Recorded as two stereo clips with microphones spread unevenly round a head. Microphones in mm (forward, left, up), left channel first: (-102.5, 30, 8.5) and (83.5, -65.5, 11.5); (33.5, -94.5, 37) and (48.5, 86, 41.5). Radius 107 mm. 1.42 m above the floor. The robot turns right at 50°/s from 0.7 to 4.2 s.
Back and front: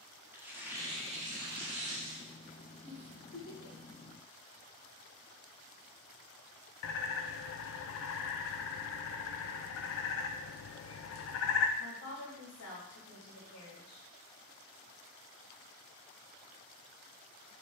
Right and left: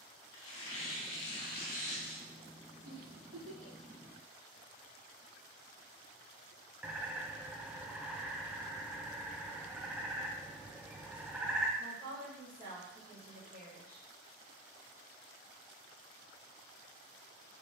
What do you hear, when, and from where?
0.3 s tearing paper: 105° right, 1.4 m; by 2.2 s 30° right, 1.4 m
2.9 s a giggle: 85° left, 3.5 m; by 3.8 s 130° left, 3.5 m
6.8 s a bird: 170° left, 0.7 m
11.8 s a woman speaking: 135° left, 3 m